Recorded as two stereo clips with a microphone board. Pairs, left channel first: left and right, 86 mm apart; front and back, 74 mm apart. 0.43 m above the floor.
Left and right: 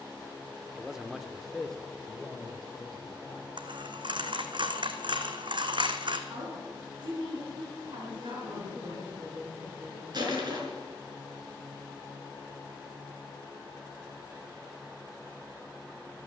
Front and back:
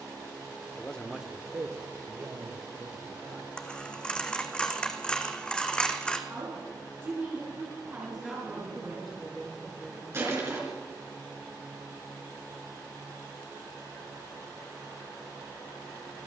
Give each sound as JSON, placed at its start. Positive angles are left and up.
{"t": 0.8, "sound": "a man speaking", "azimuth_deg": -20, "distance_m": 0.8}
{"t": 3.6, "sound": "a dropped coin", "azimuth_deg": -75, "distance_m": 1.2}
{"t": 6.3, "sound": "a woman speaking", "azimuth_deg": -120, "distance_m": 3.5}
{"t": 8.0, "sound": "a man speaking", "azimuth_deg": -95, "distance_m": 6.0}
{"t": 10.1, "sound": "crushing", "azimuth_deg": -125, "distance_m": 5.0}